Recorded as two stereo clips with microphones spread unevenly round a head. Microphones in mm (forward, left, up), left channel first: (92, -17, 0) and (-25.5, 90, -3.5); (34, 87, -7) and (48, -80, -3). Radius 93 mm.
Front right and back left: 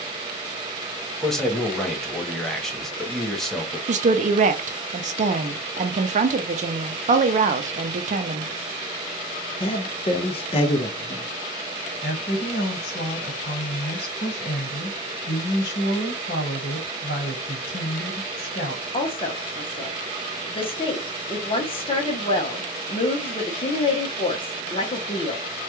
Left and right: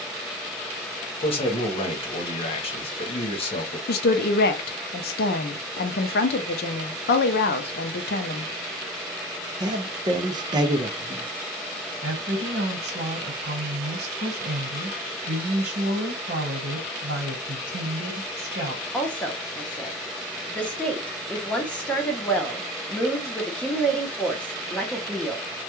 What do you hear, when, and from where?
1.2 s a man speaking: 45° left, 1.0 m
3.9 s a woman speaking: 105° left, 0.5 m
9.6 s a man speaking: 45° right, 0.5 m
12.0 s a woman speaking: 70° right, 1.2 m
18.9 s a woman speaking: 10° left, 0.7 m